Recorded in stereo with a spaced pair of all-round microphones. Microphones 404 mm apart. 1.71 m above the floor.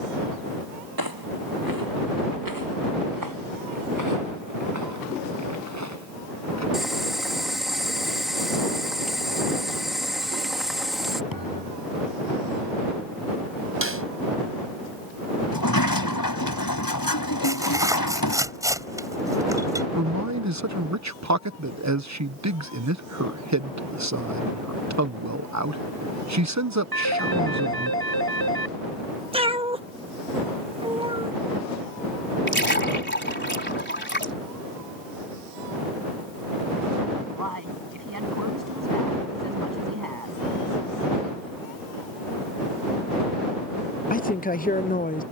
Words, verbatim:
Such a rich pocket that as she digs in it, her head to the side and her tongue well out, she sends up showers of... Why, if he had closed his mouth as much as he has. I think I hear a noise.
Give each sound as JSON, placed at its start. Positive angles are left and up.
{"t": 1.0, "sound": "footsteps", "side_deg": -60}
{"t": 6.7, "sound": "boiling", "side_deg": 0}
{"t": 11.3, "sound": "a thud", "side_deg": 50}
{"t": 13.8, "sound": "a snare drum", "side_deg": -30}
{"t": 15.5, "sound": "a sliding door", "side_deg": 55}
{"t": 17.4, "sound": "tearing paper", "side_deg": -10}
{"t": 19.9, "sound": "a man speaking", "side_deg": -40}
{"t": 26.9, "sound": "a phone ringing", "side_deg": -65}
{"t": 29.3, "sound": "a cat meowing", "side_deg": -15}
{"t": 32.5, "sound": "a splash", "side_deg": 25}
{"t": 37.4, "sound": "a man speaking", "side_deg": -50}
{"t": 44.1, "sound": "a woman speaking", "side_deg": 20}